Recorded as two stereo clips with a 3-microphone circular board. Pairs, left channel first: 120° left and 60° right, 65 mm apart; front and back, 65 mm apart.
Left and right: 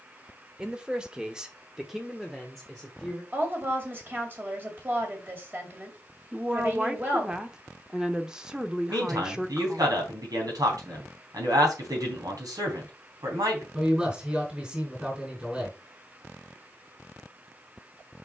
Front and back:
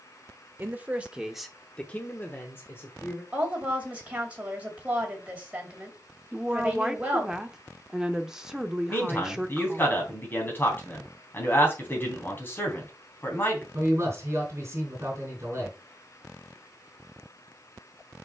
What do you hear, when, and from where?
0.6 s a man speaking: 130° right, 1.2 m; by 3.2 s 35° left, 1.7 m
3.3 s a woman speaking: 110° right, 2.5 m
6.3 s a woman speaking: 110° right, 0.7 m
8.9 s a man speaking: 55° right, 3.5 m
13.7 s a man speaking: 135° right, 3 m